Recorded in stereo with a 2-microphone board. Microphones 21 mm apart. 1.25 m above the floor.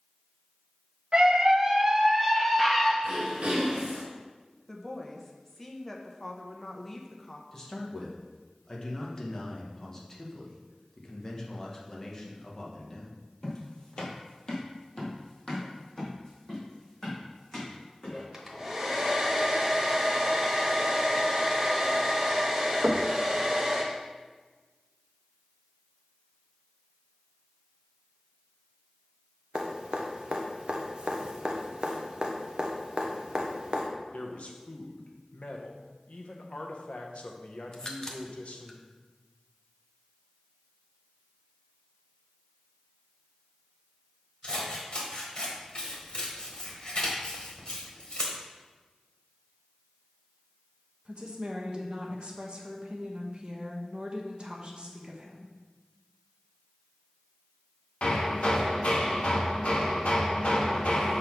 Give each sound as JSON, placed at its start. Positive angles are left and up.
{"t": 1.1, "sound": "a scream", "side_deg": -45, "distance_m": 1.2}
{"t": 3.0, "sound": "throat clearing", "side_deg": -70, "distance_m": 1.9}
{"t": 4.7, "sound": "a woman speaking", "side_deg": 15, "distance_m": 0.9}
{"t": 7.5, "sound": "a man speaking", "side_deg": 25, "distance_m": 1.2}
{"t": 13.4, "sound": "footsteps", "side_deg": 35, "distance_m": 1.5}
{"t": 18.3, "sound": "a hair dryer", "side_deg": -20, "distance_m": 1.0}
{"t": 22.8, "sound": "knocking", "side_deg": -50, "distance_m": 0.9}
{"t": 29.6, "sound": "dripping", "side_deg": -45, "distance_m": 0.8}
{"t": 34.1, "sound": "a man speaking", "side_deg": 75, "distance_m": 0.9}
{"t": 37.7, "sound": "a crack", "side_deg": 30, "distance_m": 0.7}
{"t": 44.4, "sound": "scissors", "side_deg": 45, "distance_m": 1.4}
{"t": 51.0, "sound": "a woman speaking", "side_deg": -50, "distance_m": 1.1}
{"t": 58.0, "sound": "hammering", "side_deg": 65, "distance_m": 0.9}